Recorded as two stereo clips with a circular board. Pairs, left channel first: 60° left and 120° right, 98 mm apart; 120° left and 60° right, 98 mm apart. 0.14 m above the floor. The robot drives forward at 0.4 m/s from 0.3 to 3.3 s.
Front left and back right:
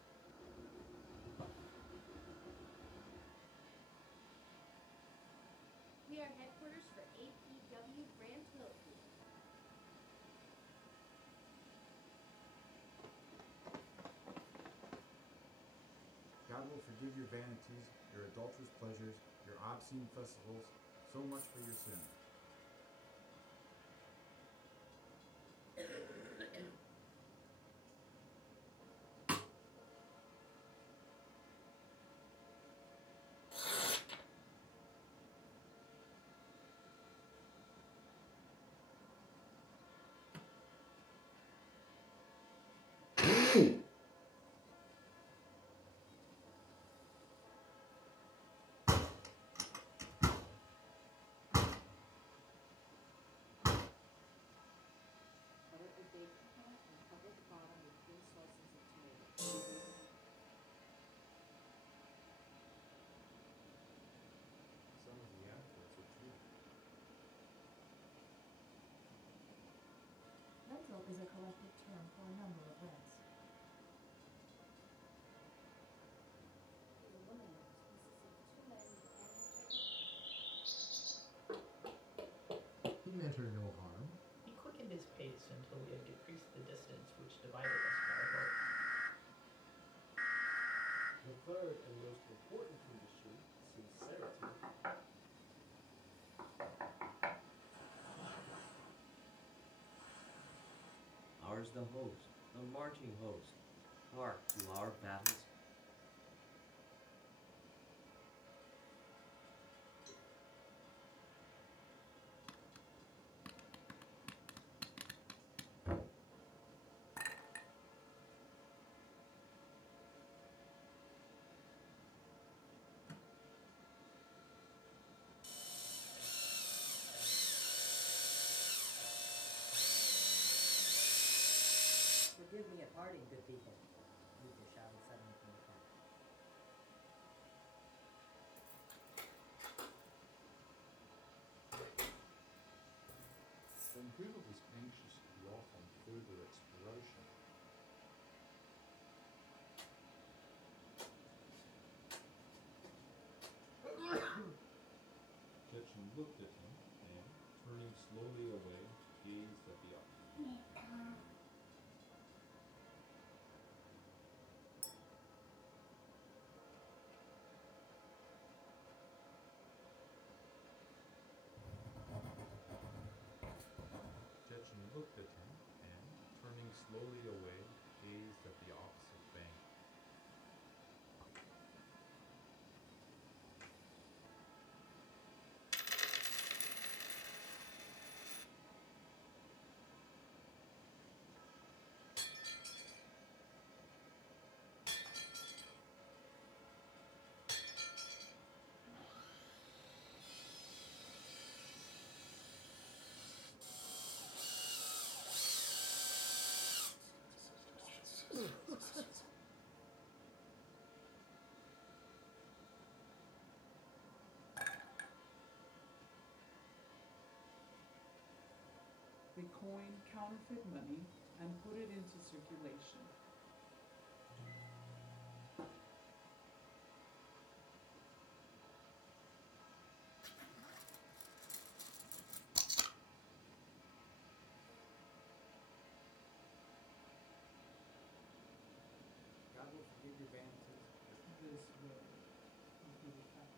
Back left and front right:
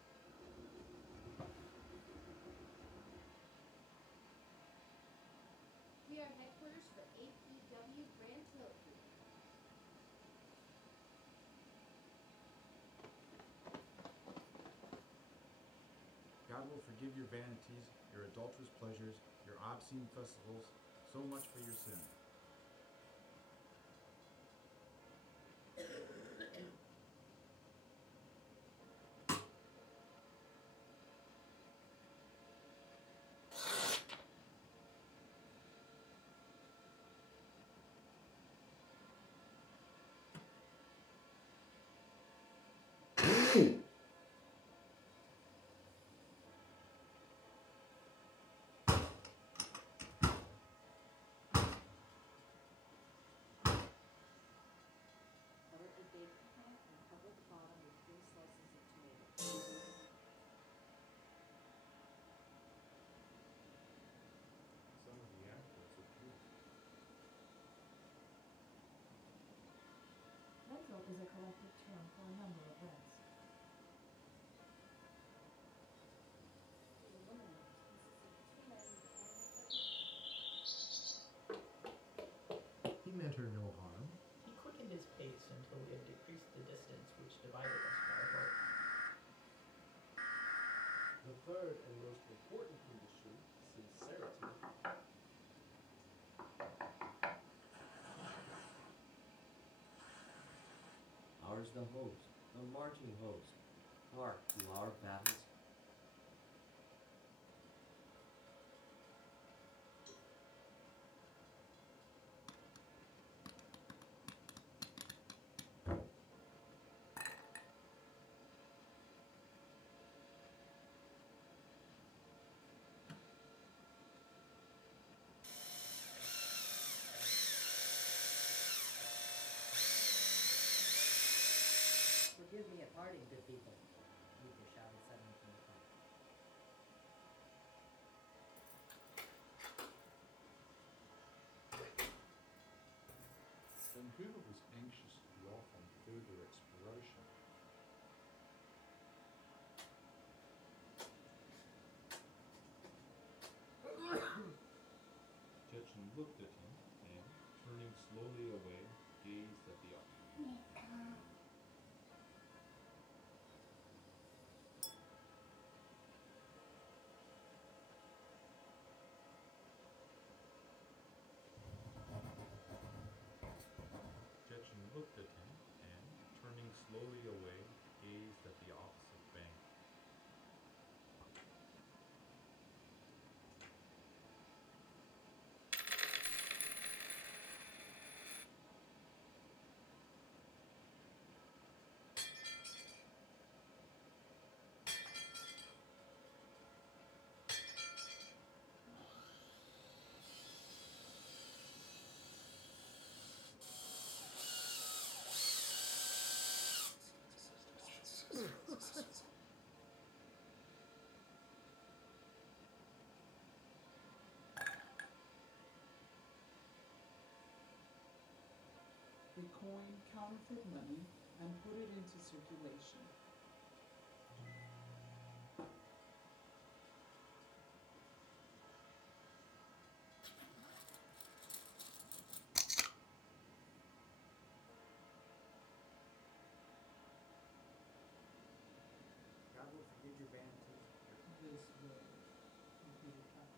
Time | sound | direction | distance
1.2 | a drawer | 40° left | 4.5 m
6.1 | a woman speaking | 165° left | 2.5 m
13.0 | running footsteps | 155° right | 1.4 m
16.5 | a man speaking | 135° right | 1.3 m
21.3 | keys jangling | 145° right | 1.9 m
25.8 | a cough | 170° left | 1.8 m
29.3 | a snare drum | 170° left | 1.0 m
33.5 | tearing paper | 40° left | 0.7 m
40.3 | a microwave | 170° left | 1.0 m
43.2 | a drill | 75° left | 1.3 m
48.9 | a door slam | 100° right | 1.2 m
55.7 | a woman speaking | straight behind | 3.5 m
59.4 | a chime | 65° left | 4.5 m
65.0 | a man speaking | 170° right | 2.5 m
70.7 | a woman speaking | 110° right | 1.4 m
77.0 | a woman speaking | 75° left | 5 m
78.8 | a bird | 130° left | 0.6 m
81.5 | running footsteps | 160° right | 2.5 m
83.0 | a man speaking | 120° right | 1.8 m
84.5 | a man speaking | 140° left | 3 m
87.6 | an alarm | 140° left | 2.5 m
91.2 | a man speaking | 65° left | 4 m
94.0 | knocking | 145° right | 1.3 m
97.5 | tearing paper | 60° left | 4.5 m
101.4 | a man speaking | 145° left | 1.7 m
104.5 | a camera shutter | 65° left | 0.5 m
110.1 | a cowbell | 40° left | 1.6 m
112.5 | tapping | 125° left | 0.6 m
115.8 | knocking | 175° left | 1.0 m
117.2 | a clink | 90° left | 0.8 m
123.1 | a microwave | 25° left | 1.6 m
125.4 | a drill | 45° left | 1.0 m
132.4 | a man speaking | 175° right | 1.8 m
138.6 | keys jangling | 75° left | 5.5 m
143.9 | a man speaking | 165° right | 2.5 m
149.8 | breathing | 75° left | 5 m
153.8 | a sneeze | 70° right | 1.1 m
155.7 | a man speaking | 55° left | 3.5 m
160.1 | a child speaking | 50° left | 4 m
164.8 | a clink | 140° right | 1.0 m
171.6 | writing | 95° left | 2.5 m
174.5 | a man speaking | 55° left | 1.3 m
181.2 | a crack | 125° left | 1.7 m
185.7 | a dropped coin | 10° left | 0.6 m
192.2 | breaking glass | 80° left | 5.5 m
198.8 | sawing | 155° left | 2.5 m
203.6 | a drill | 155° right | 1.9 m
207.0 | whispering | 35° left | 1.5 m
208.3 | a giggle | 115° right | 0.6 m
214.6 | a clink | 45° left | 1.0 m
219.4 | a woman speaking | 165° left | 2 m
224.3 | a microwave | 50° left | 4 m
225.6 | a thud | 170° right | 2.5 m
230.2 | a zipper | 105° left | 0.9 m
232.6 | tape being pulled | 145° right | 0.5 m
239.5 | a man speaking | 70° left | 1.8 m
241.3 | a woman speaking | 125° left | 3 m